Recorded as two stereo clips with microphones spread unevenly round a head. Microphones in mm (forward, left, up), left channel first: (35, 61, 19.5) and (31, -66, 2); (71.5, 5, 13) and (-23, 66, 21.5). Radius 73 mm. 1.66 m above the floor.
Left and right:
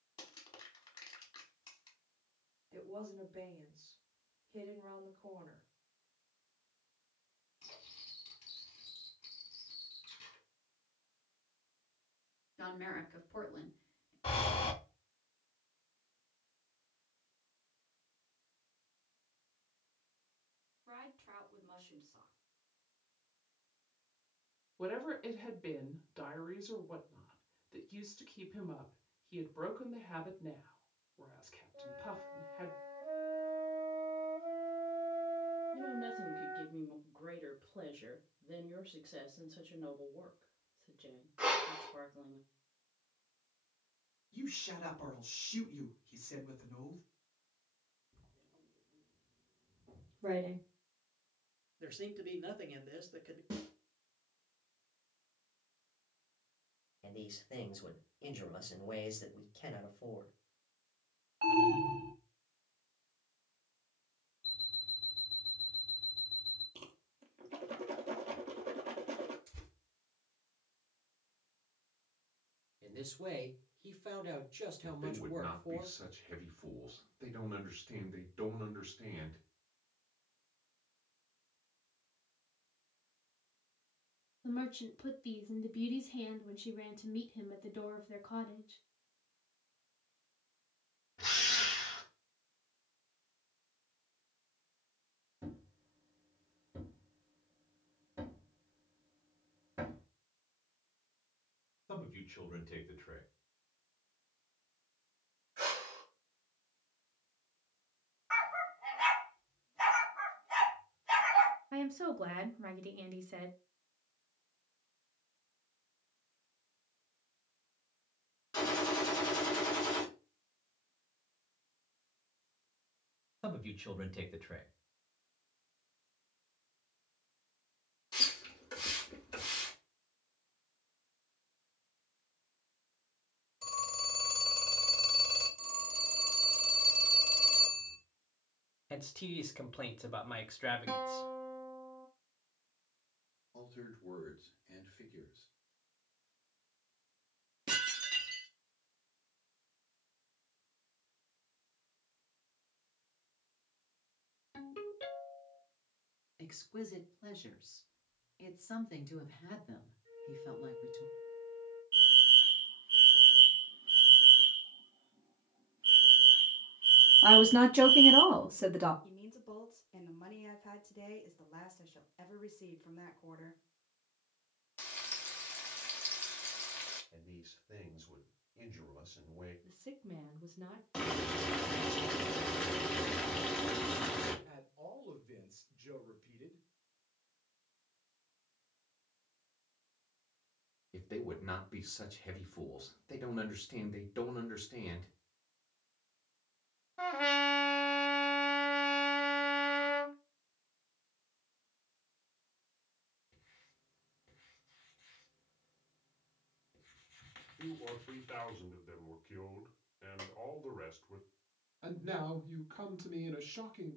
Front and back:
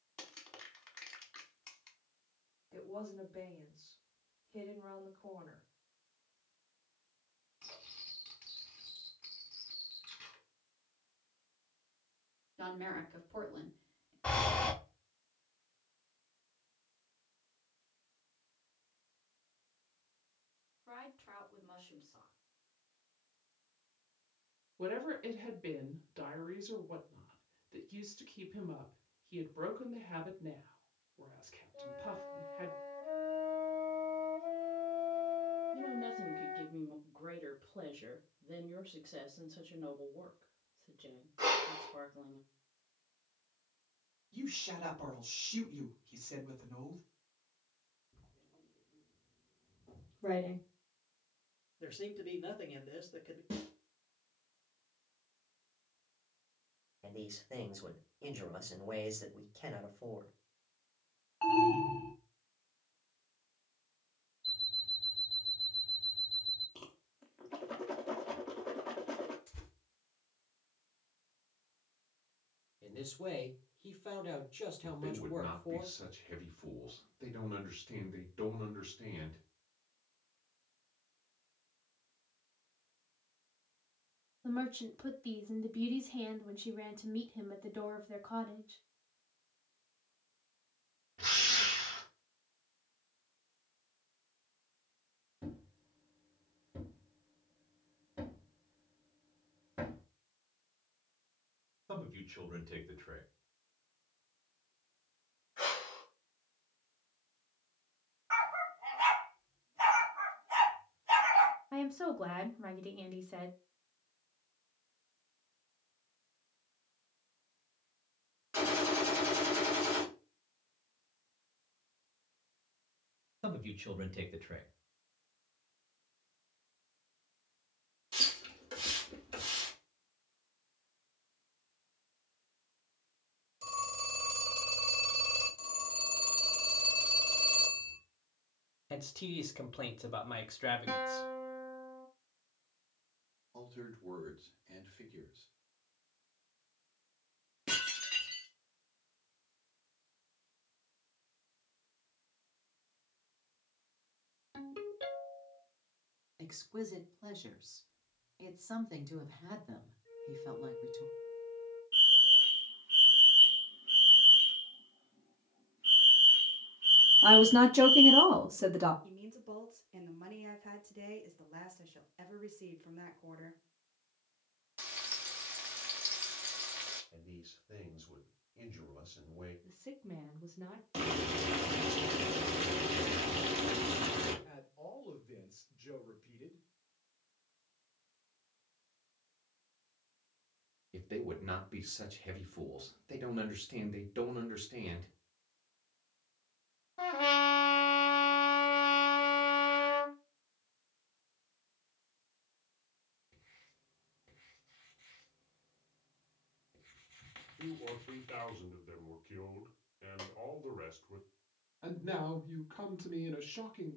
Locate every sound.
0.2 s crushing: 50° left, 1.1 m
2.7 s a woman speaking: 125° right, 2 m
7.6 s cutlery clinking: 75° left, 2 m
12.6 s a woman speaking: 115° left, 2 m
14.2 s breathing: 50° left, 0.6 m
20.9 s a woman speaking: 130° right, 2 m
24.8 s a woman speaking: 175° left, 1.1 m
31.7 s a flute: 130° right, 2 m
35.7 s a woman speaking: 160° right, 1.0 m
41.4 s breathing: straight behind, 0.6 m
44.3 s a woman speaking: 105° left, 1.9 m
48.1 s writing: 120° right, 1.3 m
51.8 s a man speaking: 90° right, 0.7 m
53.5 s a snare drum: 160° right, 1.0 m
57.0 s a man speaking: 85° left, 1.4 m
61.4 s an alarm: 110° right, 1.2 m
64.4 s an alarm clock: 120° left, 2.5 m
66.8 s a whoosh: 125° right, 0.5 m
69.5 s tearing paper: 115° right, 1.8 m
72.8 s a man speaking: 115° right, 1.2 m
74.8 s a man speaking: 145° right, 1.5 m
84.4 s a woman speaking: 80° left, 1.8 m
91.2 s a drill: 150° left, 1.4 m
95.4 s a thud: 165° right, 1.1 m
101.9 s a man speaking: 95° left, 1.6 m
105.6 s breathing: 95° right, 2.0 m
108.3 s a dog barking: 160° left, 1.3 m
111.7 s a woman speaking: 130° right, 0.6 m
118.5 s a gunshot: 105° left, 1.4 m
123.4 s a man speaking: 175° right, 0.7 m
128.1 s a splash: 135° left, 1.6 m
133.6 s a phone ringing: 170° left, 1.5 m
135.6 s a phone ringing: 95° right, 1.7 m
138.9 s a man speaking: 25° left, 0.6 m
140.9 s a guitar: 170° right, 0.5 m
143.5 s a man speaking: 120° left, 1.5 m
147.7 s dishes clattering: 140° right, 0.7 m
154.5 s a ringtone: 115° left, 2 m
156.4 s a woman speaking: 90° left, 0.8 m
160.1 s a flute: 100° right, 0.8 m
161.9 s a fire alarm: 140° right, 1.1 m
167.2 s a woman speaking: 175° right, 0.5 m
169.0 s a woman speaking: 150° left, 0.9 m
174.8 s frying: 115° left, 0.6 m
177.1 s a man speaking: 155° right, 1.5 m
179.6 s a woman speaking: 145° right, 0.8 m
180.9 s boiling: 165° left, 0.6 m
184.4 s a man speaking: 100° right, 1.2 m
190.9 s a man speaking: 150° left, 1.0 m
197.0 s a trumpet: 15° left, 0.6 m
203.3 s writing: 105° left, 1.8 m
207.6 s a man speaking: 170° left, 1.2 m
210.2 s a snare drum: 25° right, 1.2 m
211.8 s a man speaking: 135° right, 1.3 m